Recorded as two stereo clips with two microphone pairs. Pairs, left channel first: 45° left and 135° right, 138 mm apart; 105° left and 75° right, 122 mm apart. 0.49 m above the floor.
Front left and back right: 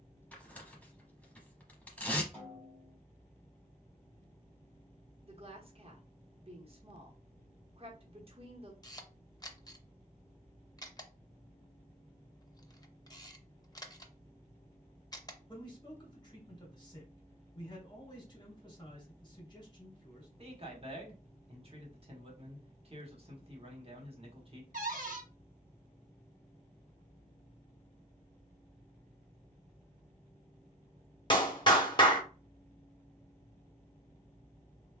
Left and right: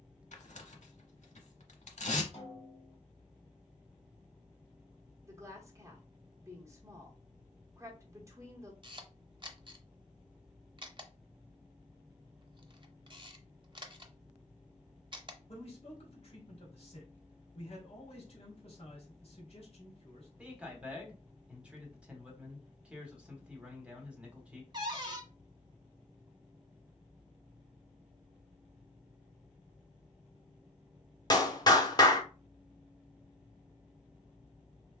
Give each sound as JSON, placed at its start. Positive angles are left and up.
{"t": 0.3, "sound": "tearing paper", "azimuth_deg": 125, "distance_m": 0.8}
{"t": 2.3, "sound": "a snare drum", "azimuth_deg": 120, "distance_m": 2.0}
{"t": 5.3, "sound": "a woman speaking", "azimuth_deg": -130, "distance_m": 1.0}
{"t": 8.8, "sound": "a camera shutter", "azimuth_deg": -25, "distance_m": 0.6}
{"t": 15.5, "sound": "a man speaking", "azimuth_deg": 95, "distance_m": 1.4}
{"t": 20.4, "sound": "a man speaking", "azimuth_deg": -155, "distance_m": 1.2}
{"t": 24.7, "sound": "a cupboard door", "azimuth_deg": -125, "distance_m": 1.0}
{"t": 31.3, "sound": "a clap", "azimuth_deg": 75, "distance_m": 0.8}